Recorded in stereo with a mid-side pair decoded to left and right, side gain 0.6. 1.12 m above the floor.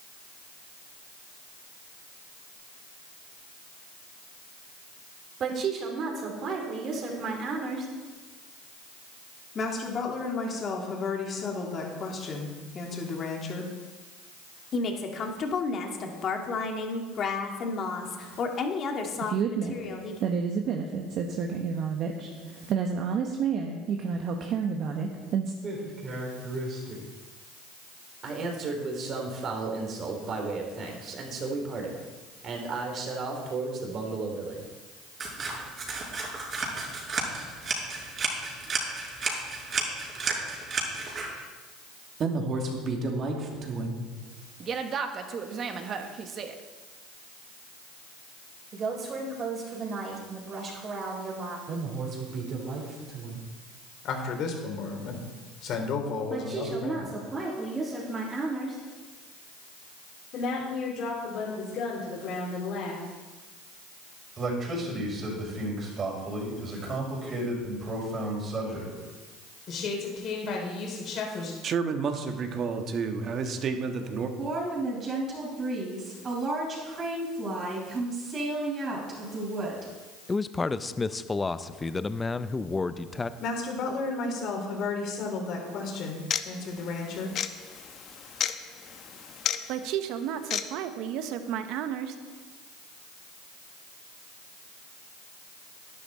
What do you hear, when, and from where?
5.4 s a woman speaking: 50° right, 3.5 m
9.6 s a woman speaking: 40° left, 3 m
14.7 s a woman speaking: 45° left, 2 m
19.2 s a woman speaking: 55° right, 1.2 m
25.6 s a man speaking: 35° right, 4 m
28.2 s a man speaking: 45° right, 3.5 m
35.2 s scissors: 35° right, 5.5 m
42.2 s a woman speaking: 45° right, 2.5 m
44.6 s a woman speaking: 40° right, 1.6 m
48.7 s a woman speaking: 40° right, 5.5 m
51.7 s a woman speaking: 55° right, 4 m
54.0 s a man speaking: 55° left, 3.5 m
56.3 s a woman speaking: 20° right, 3 m
60.3 s a woman speaking: 65° left, 3.5 m
64.4 s a man speaking: 35° right, 6 m
69.7 s a woman speaking: 50° left, 3.5 m
71.6 s a man speaking: 45° right, 1.6 m
74.4 s a woman speaking: 35° right, 6 m
80.3 s a man speaking: 20° left, 0.7 m
83.4 s a woman speaking: 60° left, 3.5 m
86.3 s ticking: 50° left, 0.9 m
89.7 s a woman speaking: 70° right, 1.1 m